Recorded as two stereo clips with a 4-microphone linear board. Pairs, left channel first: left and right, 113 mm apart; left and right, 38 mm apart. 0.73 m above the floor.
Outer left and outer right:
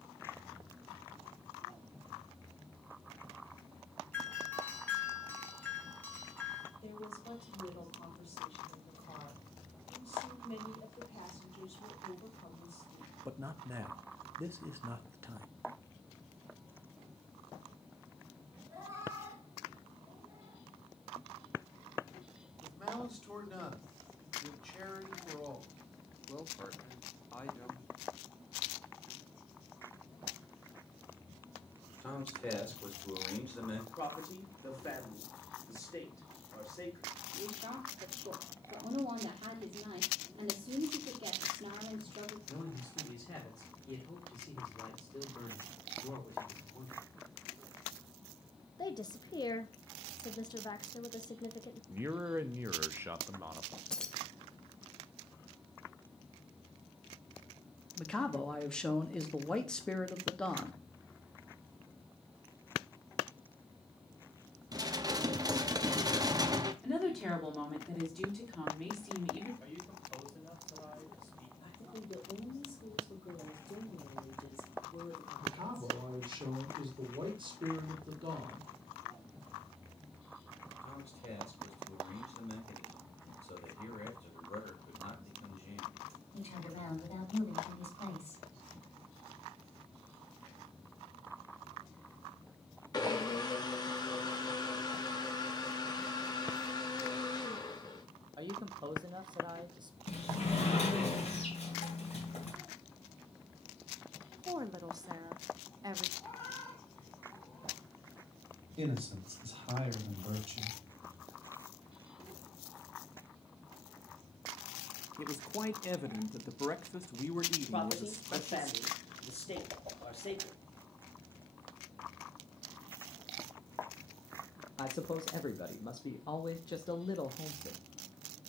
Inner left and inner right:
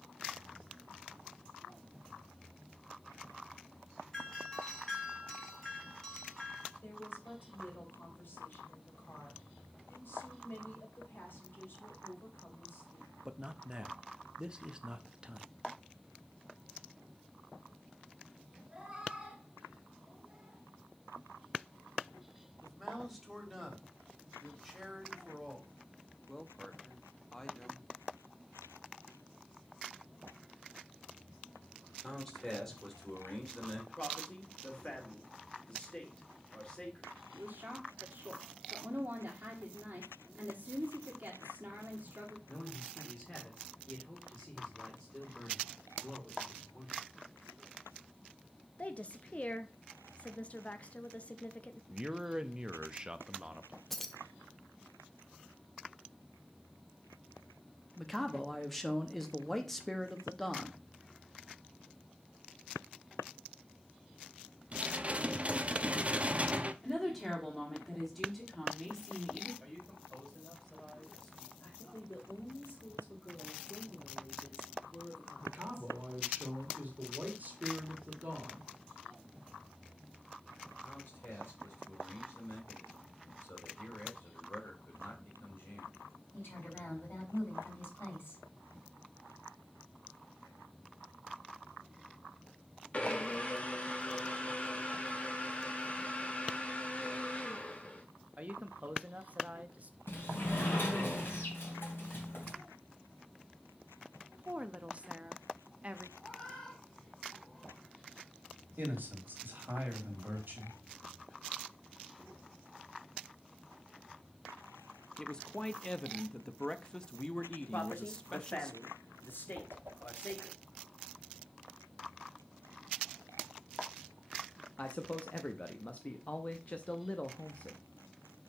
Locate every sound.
4.1 s a doorbell: 15° left (ahead or behind), 2.0 m
6.8 s a woman speaking: 65° left (ahead or behind), 3 m
13.2 s a man speaking: 25° right (ahead or behind), 0.7 m
18.7 s a cat meowing: 25° right (ahead or behind), 1.8 m
22.6 s a man speaking: centre (ahead or behind), 2 m
26.3 s a woman speaking: 15° left (ahead or behind), 1.1 m
32.0 s a man speaking: 15° left (ahead or behind), 2.5 m
34.0 s a man speaking: 30° left (ahead or behind), 2.5 m
37.3 s a woman speaking: 50° right (ahead or behind), 1.6 m
42.5 s a man speaking: 30° left (ahead or behind), 2 m
48.8 s a woman speaking: 35° left (ahead or behind), 0.8 m
51.9 s a man speaking: 20° right (ahead or behind), 0.5 m
53.9 s keys jangling: 5° left (ahead or behind), 0.6 m
58.0 s a man speaking: 5° left (ahead or behind), 0.9 m
64.7 s dishes clattering: 35° right (ahead or behind), 0.5 m
66.8 s a woman speaking: centre (ahead or behind), 2 m
69.6 s a man speaking: 20° left (ahead or behind), 3.5 m
71.6 s a woman speaking: 55° left (ahead or behind), 2.5 m
75.4 s a man speaking: 45° right (ahead or behind), 1.7 m
80.8 s a man speaking: 70° left (ahead or behind), 4 m
86.3 s a woman speaking: 70° left (ahead or behind), 3.5 m
92.9 s a blender: 35° left (ahead or behind), 1.1 m
98.4 s a man speaking: 40° right (ahead or behind), 0.6 m
100.1 s a sliding door: 75° left (ahead or behind), 3 m
104.4 s a woman speaking: 35° right (ahead or behind), 0.6 m
106.2 s a cat meowing: 20° left (ahead or behind), 3 m
108.8 s a man speaking: 60° right (ahead or behind), 1.9 m
115.2 s a man speaking: 20° left (ahead or behind), 0.5 m
117.7 s a man speaking: 65° left (ahead or behind), 1.4 m
119.5 s a whoosh: 65° right (ahead or behind), 1.8 m
124.8 s a man speaking: 40° left (ahead or behind), 0.6 m